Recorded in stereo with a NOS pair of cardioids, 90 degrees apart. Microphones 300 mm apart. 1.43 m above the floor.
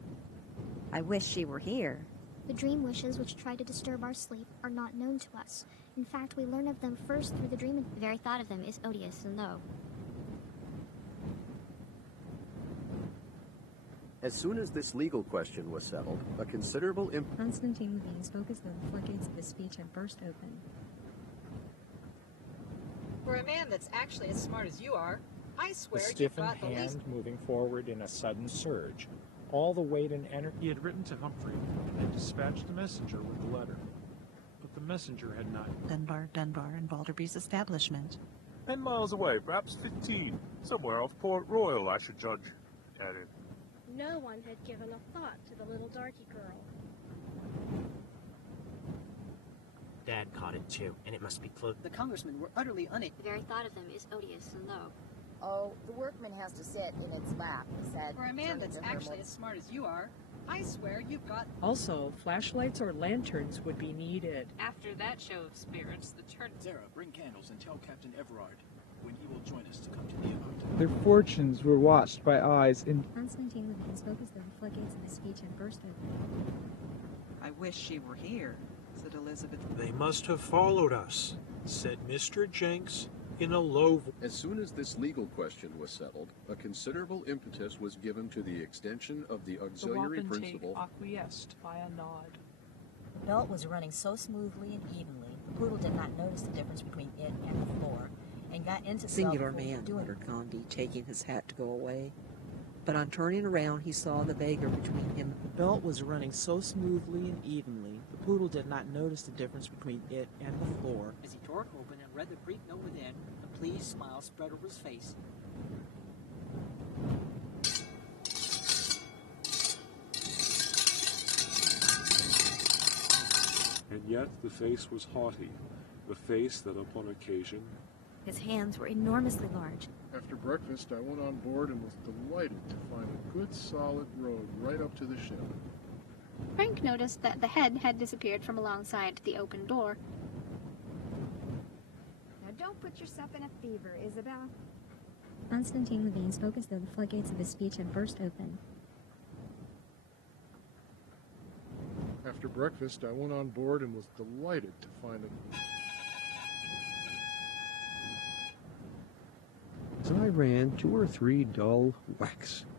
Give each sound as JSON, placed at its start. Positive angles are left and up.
{"t": 0.9, "sound": "a woman speaking", "azimuth_deg": 5}
{"t": 2.5, "sound": "a woman speaking", "azimuth_deg": 70}
{"t": 8.0, "sound": "a woman speaking", "azimuth_deg": 70}
{"t": 14.2, "sound": "a man speaking", "azimuth_deg": -5}
{"t": 17.4, "sound": "a woman speaking", "azimuth_deg": 45}
{"t": 23.3, "sound": "a woman speaking", "azimuth_deg": 65}
{"t": 25.9, "sound": "a man speaking", "azimuth_deg": 25}
{"t": 30.6, "sound": "a man speaking", "azimuth_deg": -65}
{"t": 35.8, "sound": "a woman speaking", "azimuth_deg": -65}
{"t": 38.7, "sound": "a man speaking", "azimuth_deg": 10}
{"t": 43.9, "sound": "a woman speaking", "azimuth_deg": 30}
{"t": 50.1, "sound": "a man speaking", "azimuth_deg": 60}
{"t": 51.8, "sound": "a man speaking", "azimuth_deg": 65}
{"t": 53.2, "sound": "a woman speaking", "azimuth_deg": 60}
{"t": 55.4, "sound": "a woman speaking", "azimuth_deg": -10}
{"t": 58.2, "sound": "a woman speaking", "azimuth_deg": 55}
{"t": 61.6, "sound": "a woman speaking", "azimuth_deg": 35}
{"t": 64.6, "sound": "a woman speaking", "azimuth_deg": 65}
{"t": 66.6, "sound": "a man speaking", "azimuth_deg": 65}
{"t": 70.8, "sound": "a woman speaking", "azimuth_deg": 35}
{"t": 73.2, "sound": "a woman speaking", "azimuth_deg": 45}
{"t": 77.4, "sound": "a woman speaking", "azimuth_deg": 65}
{"t": 79.8, "sound": "a man speaking", "azimuth_deg": 60}
{"t": 84.2, "sound": "a man speaking", "azimuth_deg": 35}
{"t": 89.8, "sound": "a woman speaking", "azimuth_deg": 60}
{"t": 93.2, "sound": "a woman speaking", "azimuth_deg": 65}
{"t": 99.1, "sound": "a woman speaking", "azimuth_deg": -30}
{"t": 105.4, "sound": "a woman speaking", "azimuth_deg": -40}
{"t": 111.2, "sound": "a man speaking", "azimuth_deg": 65}
{"t": 117.6, "sound": "a clink", "azimuth_deg": 65}
{"t": 123.9, "sound": "a man speaking", "azimuth_deg": 50}
{"t": 128.3, "sound": "a woman speaking", "azimuth_deg": 55}
{"t": 130.1, "sound": "a man speaking", "azimuth_deg": 50}
{"t": 136.6, "sound": "a woman speaking", "azimuth_deg": 65}
{"t": 142.4, "sound": "a woman speaking", "azimuth_deg": 55}
{"t": 145.5, "sound": "a woman speaking", "azimuth_deg": 40}
{"t": 152.2, "sound": "a man speaking", "azimuth_deg": -45}
{"t": 155.5, "sound": "a violin", "azimuth_deg": 65}
{"t": 160.0, "sound": "a man speaking", "azimuth_deg": 70}